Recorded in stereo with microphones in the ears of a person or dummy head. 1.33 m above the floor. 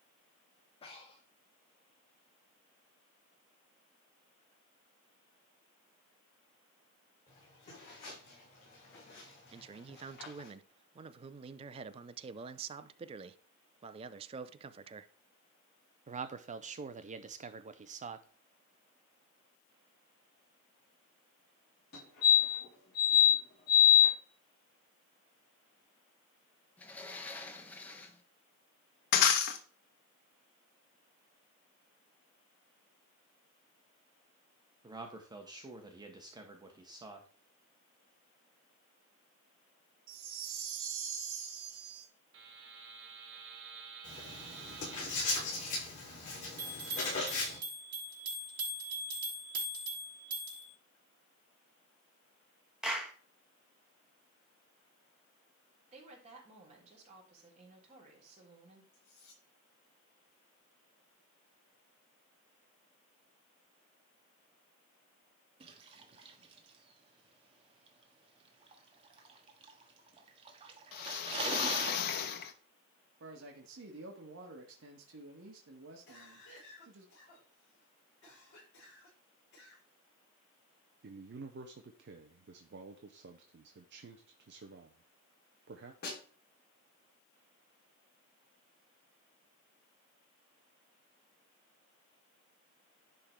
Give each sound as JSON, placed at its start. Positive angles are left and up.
{"t": 0.8, "sound": "breathing", "side_deg": 35, "distance_m": 1.4}
{"t": 7.3, "sound": "footsteps", "side_deg": 40, "distance_m": 4.5}
{"t": 9.5, "sound": "a man speaking", "side_deg": -35, "distance_m": 0.7}
{"t": 16.1, "sound": "a man speaking", "side_deg": -35, "distance_m": 0.7}
{"t": 21.9, "sound": "a fire alarm", "side_deg": 60, "distance_m": 4.5}
{"t": 26.8, "sound": "a sliding door", "side_deg": 5, "distance_m": 1.1}
{"t": 29.1, "sound": "breaking glass", "side_deg": 60, "distance_m": 1.0}
{"t": 34.8, "sound": "a man speaking", "side_deg": -20, "distance_m": 1.2}
{"t": 40.1, "sound": "a chime", "side_deg": -60, "distance_m": 3.5}
{"t": 42.3, "sound": "a buzzer", "side_deg": -65, "distance_m": 2.0}
{"t": 44.0, "sound": "writing", "side_deg": 40, "distance_m": 4.5}
{"t": 46.6, "sound": "a bell", "side_deg": -65, "distance_m": 3.5}
{"t": 52.8, "sound": "a clap", "side_deg": 0, "distance_m": 1.3}
{"t": 55.9, "sound": "a woman speaking", "side_deg": -45, "distance_m": 3.5}
{"t": 58.9, "sound": "cutlery clinking", "side_deg": 55, "distance_m": 4.5}
{"t": 65.6, "sound": "a splash", "side_deg": -35, "distance_m": 1.5}
{"t": 70.9, "sound": "a whoosh", "side_deg": 55, "distance_m": 1.1}
{"t": 73.2, "sound": "a man speaking", "side_deg": -70, "distance_m": 1.4}
{"t": 76.1, "sound": "a cough", "side_deg": 65, "distance_m": 5.0}
{"t": 81.0, "sound": "a man speaking", "side_deg": -55, "distance_m": 0.8}
{"t": 86.0, "sound": "a snare drum", "side_deg": 55, "distance_m": 2.5}